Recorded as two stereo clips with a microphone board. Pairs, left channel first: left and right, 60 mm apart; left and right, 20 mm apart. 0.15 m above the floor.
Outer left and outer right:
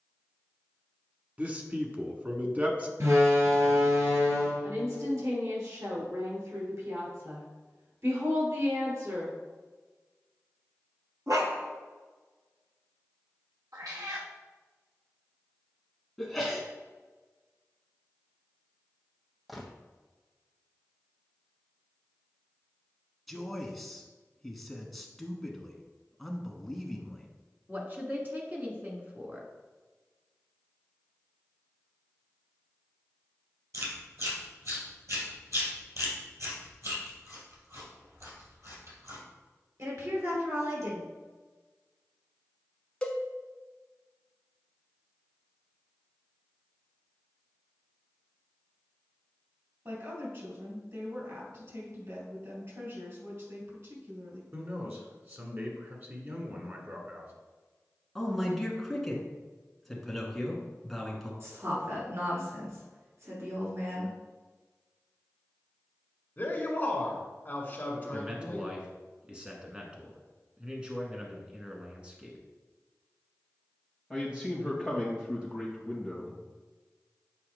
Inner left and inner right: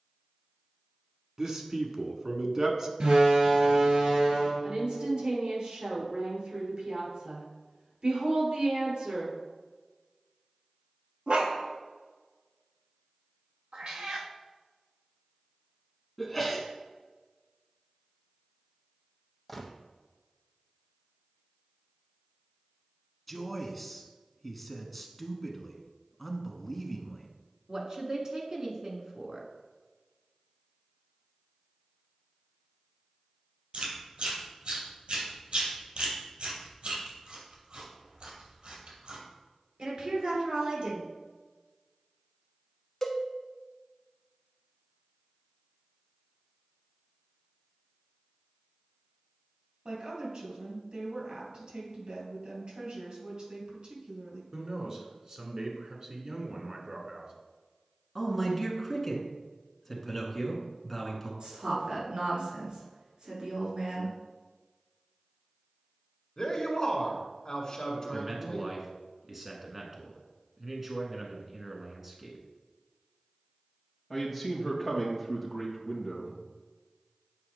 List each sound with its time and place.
1.4 s a man speaking: 30° right (ahead or behind), 1.1 m
3.0 s a door slam: 65° right (ahead or behind), 2 m
4.6 s a woman speaking: 60° right (ahead or behind), 2.5 m
11.3 s a dog barking: 70° right (ahead or behind), 1.5 m
13.7 s a cat meowing: 80° right, 1.9 m
16.2 s a sneeze: centre (ahead or behind), 1.5 m
19.5 s a gunshot: centre (ahead or behind), 1.0 m
23.3 s a man speaking: centre (ahead or behind), 1.1 m
27.7 s a woman speaking: 35° right (ahead or behind), 1.5 m
33.7 s chewing: 60° right (ahead or behind), 2.5 m
39.8 s a woman speaking: 55° right (ahead or behind), 3 m
43.0 s a cowbell: 20° left (ahead or behind), 1.0 m
49.9 s a woman speaking: 55° right (ahead or behind), 3 m
54.5 s a man speaking: 40° right (ahead or behind), 1.7 m
58.1 s a man speaking: centre (ahead or behind), 1.6 m
61.4 s a woman speaking: 50° right (ahead or behind), 2 m
66.4 s a man speaking: 30° left (ahead or behind), 1.8 m
68.1 s a man speaking: 20° right (ahead or behind), 1.3 m
74.1 s a man speaking: 20° right (ahead or behind), 3 m